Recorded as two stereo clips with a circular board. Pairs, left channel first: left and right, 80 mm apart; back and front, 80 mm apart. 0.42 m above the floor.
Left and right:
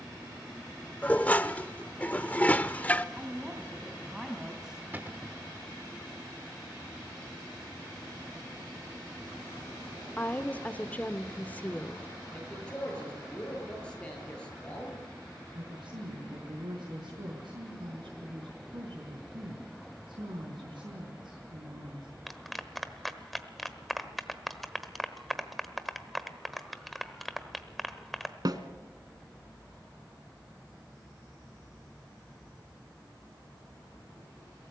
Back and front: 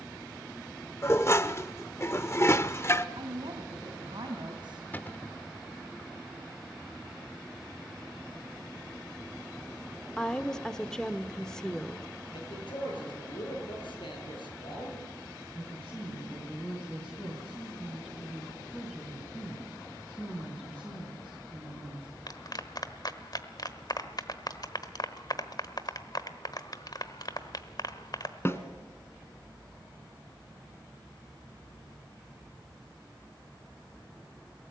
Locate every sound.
1.0 s dishes clattering: 150° left, 0.6 m
3.1 s a woman speaking: 10° right, 3 m
4.9 s a cupboard door: 135° right, 0.6 m
10.2 s a woman speaking: 110° left, 0.9 m
12.3 s a man speaking: 170° left, 7.5 m
15.5 s a woman speaking: 100° right, 5.5 m
22.3 s a clap: straight behind, 1.2 m
28.4 s a snare drum: 125° right, 1.3 m